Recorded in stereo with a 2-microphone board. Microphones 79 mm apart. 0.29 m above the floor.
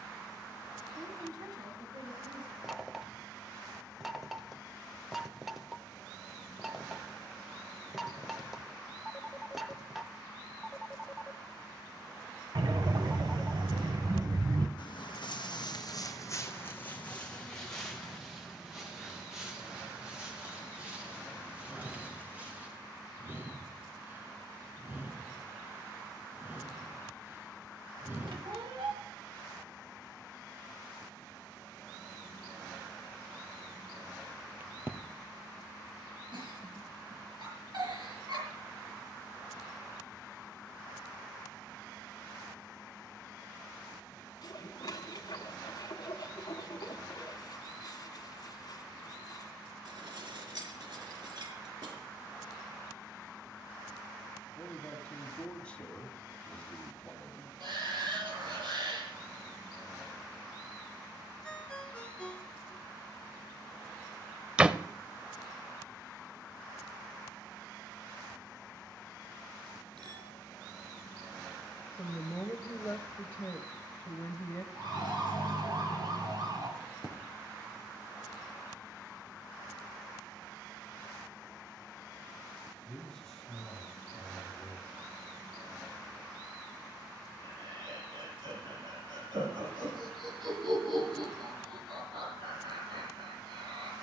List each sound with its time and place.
0.9 s a woman speaking: 50° right (ahead or behind), 3 m; by 2.5 s 70° right (ahead or behind), 3.5 m
2.6 s knocking: 5° right (ahead or behind), 0.6 m
9.1 s a phone ringing: 5° left (ahead or behind), 0.8 m
12.6 s breathing: 65° right (ahead or behind), 1.0 m
14.8 s footsteps: 80° left, 1.4 m; by 22.7 s 20° right (ahead or behind), 5.5 m
21.7 s breathing: 30° right (ahead or behind), 2 m
28.2 s a squeak: 85° right, 3 m
34.6 s a crack: 25° right (ahead or behind), 1.9 m
36.3 s a giggle: 75° right (ahead or behind), 6 m
44.4 s dishes clattering: 55° left (ahead or behind), 1.5 m
49.9 s dishes clattering: 70° right (ahead or behind), 3 m
54.5 s a man speaking: 15° left (ahead or behind), 2.5 m
57.6 s a shout: 85° right, 9.5 m
61.4 s a ringtone: 15° left (ahead or behind), 1.4 m
64.6 s a door slam: 10° right (ahead or behind), 0.6 m
70.0 s a clink: 75° right (ahead or behind), 7.5 m
72.0 s a woman speaking: 20° left (ahead or behind), 1.2 m
74.7 s a siren: 70° right (ahead or behind), 6.5 m; by 76.7 s 60° right (ahead or behind), 4.5 m
76.8 s a crack: 55° right (ahead or behind), 3.5 m
82.9 s a man speaking: 5° left (ahead or behind), 4.5 m
87.4 s laughter: 80° right, 9.5 m